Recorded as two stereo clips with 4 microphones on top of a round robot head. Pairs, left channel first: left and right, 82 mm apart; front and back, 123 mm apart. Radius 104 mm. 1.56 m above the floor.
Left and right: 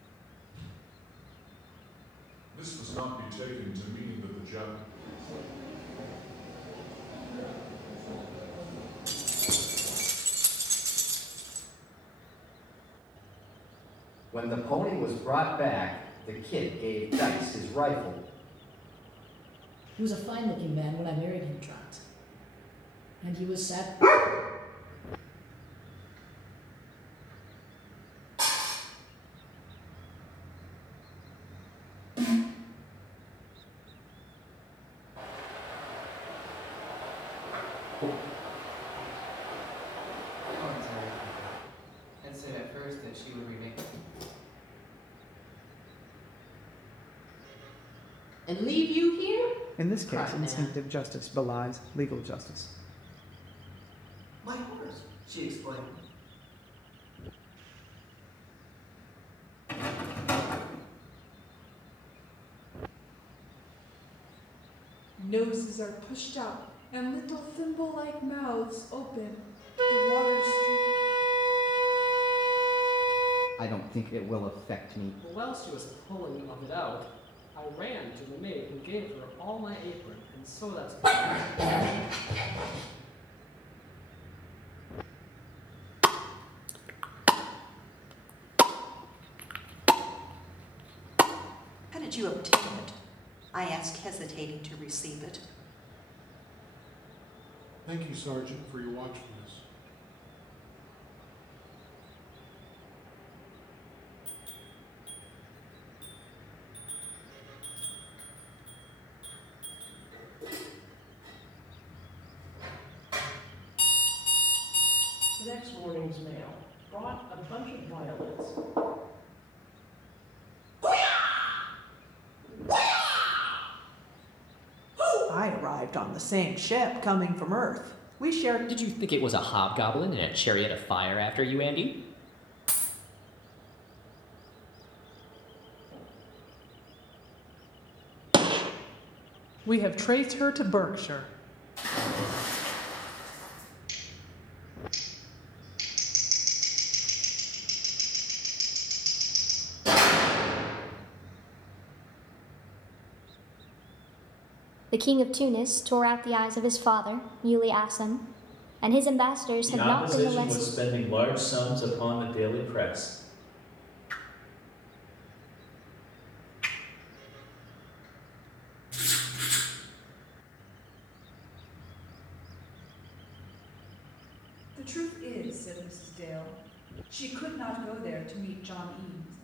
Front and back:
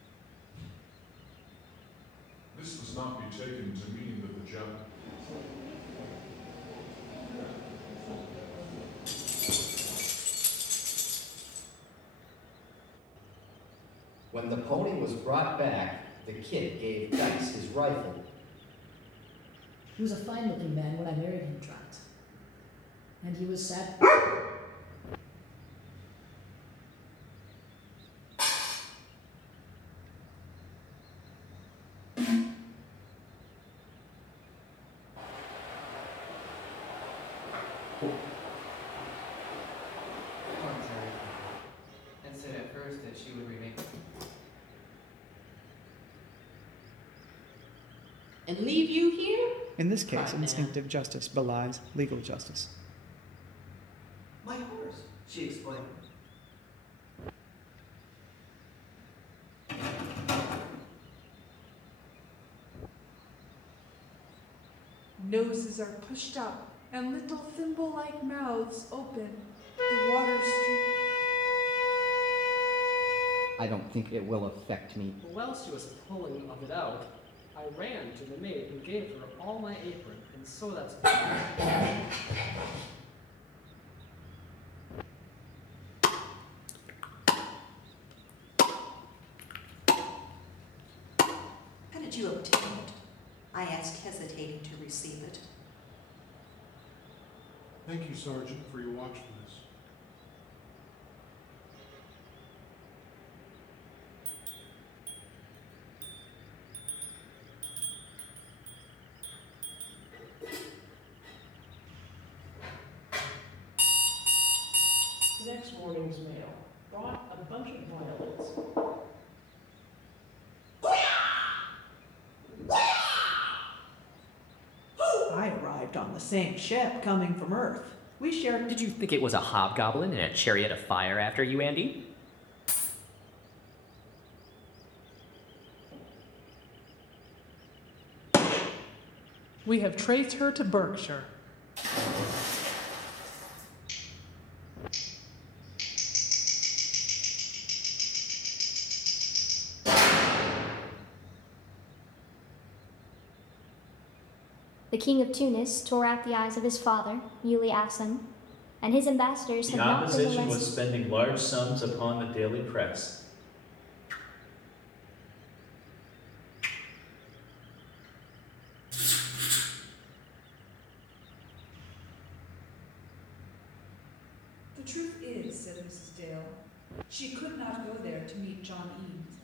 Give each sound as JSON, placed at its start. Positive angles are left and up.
{"t": 0.5, "sound": "crumpling", "azimuth_deg": -105, "distance_m": 6.5}
{"t": 2.5, "sound": "a man speaking", "azimuth_deg": -75, "distance_m": 6.0}
{"t": 4.9, "sound": "footsteps", "azimuth_deg": -110, "distance_m": 5.5}
{"t": 9.1, "sound": "keys jangling", "azimuth_deg": -40, "distance_m": 1.3}
{"t": 14.3, "sound": "a man speaking", "azimuth_deg": 155, "distance_m": 5.0}
{"t": 17.1, "sound": "a snare drum", "azimuth_deg": -105, "distance_m": 8.0}
{"t": 20.0, "sound": "a man speaking", "azimuth_deg": -115, "distance_m": 1.2}
{"t": 24.0, "sound": "a dog barking", "azimuth_deg": 65, "distance_m": 1.5}
{"t": 28.4, "sound": "dishes clattering", "azimuth_deg": -80, "distance_m": 6.0}
{"t": 32.2, "sound": "a snare drum", "azimuth_deg": -95, "distance_m": 6.5}
{"t": 35.2, "sound": "footsteps", "azimuth_deg": -125, "distance_m": 5.0}
{"t": 40.6, "sound": "a man speaking", "azimuth_deg": -70, "distance_m": 6.5}
{"t": 43.8, "sound": "a squeak", "azimuth_deg": 120, "distance_m": 1.4}
{"t": 48.5, "sound": "a woman speaking", "azimuth_deg": 150, "distance_m": 1.6}
{"t": 49.8, "sound": "a man speaking", "azimuth_deg": 155, "distance_m": 0.5}
{"t": 54.4, "sound": "a man speaking", "azimuth_deg": -60, "distance_m": 7.0}
{"t": 59.7, "sound": "a rattle", "azimuth_deg": 30, "distance_m": 2.5}
{"t": 65.2, "sound": "a woman speaking", "azimuth_deg": 105, "distance_m": 2.0}
{"t": 69.8, "sound": "a flute", "azimuth_deg": -60, "distance_m": 0.6}
{"t": 73.6, "sound": "a man speaking", "azimuth_deg": 130, "distance_m": 0.5}
{"t": 75.2, "sound": "a man speaking", "azimuth_deg": 70, "distance_m": 1.9}
{"t": 81.0, "sound": "a dog barking", "azimuth_deg": -140, "distance_m": 2.0}
{"t": 86.0, "sound": "a pop", "azimuth_deg": -20, "distance_m": 0.7}
{"t": 91.9, "sound": "a woman speaking", "azimuth_deg": -10, "distance_m": 2.5}
{"t": 97.9, "sound": "a man speaking", "azimuth_deg": -65, "distance_m": 2.5}
{"t": 104.2, "sound": "a bell", "azimuth_deg": -175, "distance_m": 0.6}
{"t": 110.1, "sound": "dishes clattering", "azimuth_deg": -80, "distance_m": 7.5}
{"t": 113.8, "sound": "an alarm clock", "azimuth_deg": 105, "distance_m": 2.0}
{"t": 115.4, "sound": "a woman speaking", "azimuth_deg": 165, "distance_m": 3.5}
{"t": 118.0, "sound": "knocking", "azimuth_deg": -65, "distance_m": 1.4}
{"t": 120.8, "sound": "a shout", "azimuth_deg": -70, "distance_m": 3.5}
{"t": 125.3, "sound": "a woman speaking", "azimuth_deg": -50, "distance_m": 1.1}
{"t": 128.7, "sound": "a man speaking", "azimuth_deg": 75, "distance_m": 0.8}
{"t": 132.7, "sound": "a dropped coin", "azimuth_deg": -30, "distance_m": 1.9}
{"t": 135.9, "sound": "tapping", "azimuth_deg": -105, "distance_m": 6.5}
{"t": 138.3, "sound": "a gunshot", "azimuth_deg": -70, "distance_m": 0.6}
{"t": 139.7, "sound": "a woman speaking", "azimuth_deg": 55, "distance_m": 0.7}
{"t": 141.8, "sound": "a splash", "azimuth_deg": 150, "distance_m": 3.0}
{"t": 143.9, "sound": "scissors", "azimuth_deg": -60, "distance_m": 5.5}
{"t": 149.8, "sound": "a door slam", "azimuth_deg": -120, "distance_m": 7.0}
{"t": 154.9, "sound": "a woman speaking", "azimuth_deg": -60, "distance_m": 0.6}
{"t": 159.7, "sound": "a man speaking", "azimuth_deg": 75, "distance_m": 3.0}
{"t": 164.1, "sound": "a whoosh", "azimuth_deg": 15, "distance_m": 2.0}
{"t": 168.9, "sound": "writing", "azimuth_deg": -170, "distance_m": 4.0}
{"t": 174.8, "sound": "a woman speaking", "azimuth_deg": 165, "distance_m": 4.5}